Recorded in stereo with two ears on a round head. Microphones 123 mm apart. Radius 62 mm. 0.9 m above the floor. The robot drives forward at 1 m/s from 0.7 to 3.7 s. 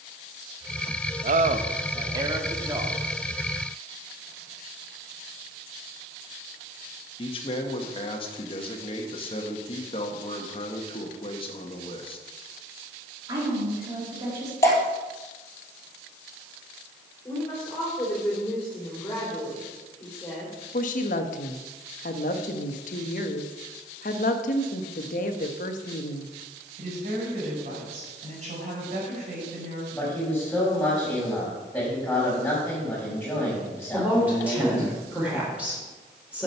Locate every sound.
1.2 s a man speaking: 55° right (ahead or behind), 0.7 m; by 3.0 s 15° right (ahead or behind), 1.9 m
7.2 s a man speaking: 40° left (ahead or behind), 1.5 m
13.3 s a woman speaking: 30° right (ahead or behind), 4.5 m
14.6 s dripping: 25° left (ahead or behind), 4 m
17.2 s a woman speaking: 15° left (ahead or behind), 3.5 m
20.7 s a woman speaking: 60° left (ahead or behind), 1.1 m
26.8 s a woman speaking: 55° right (ahead or behind), 5.5 m
29.9 s a man speaking: 5° left (ahead or behind), 5 m
33.9 s a woman speaking: 10° right (ahead or behind), 4 m